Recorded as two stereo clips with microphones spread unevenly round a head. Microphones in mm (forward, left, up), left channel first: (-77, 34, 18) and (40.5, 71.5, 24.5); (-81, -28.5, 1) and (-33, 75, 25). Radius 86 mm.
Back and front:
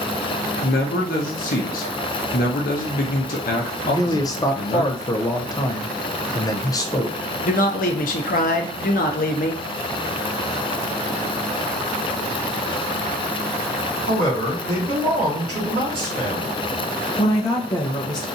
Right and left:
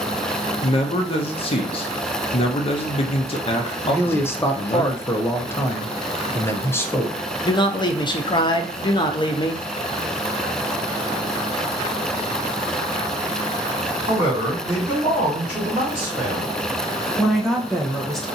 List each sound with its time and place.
0.6 s a man speaking: 155° right, 0.6 m
3.8 s a man speaking: 140° right, 0.6 m
7.5 s a man speaking: 165° right, 0.7 m
14.1 s a man speaking: straight ahead, 2.5 m
17.2 s a woman speaking: 175° left, 0.6 m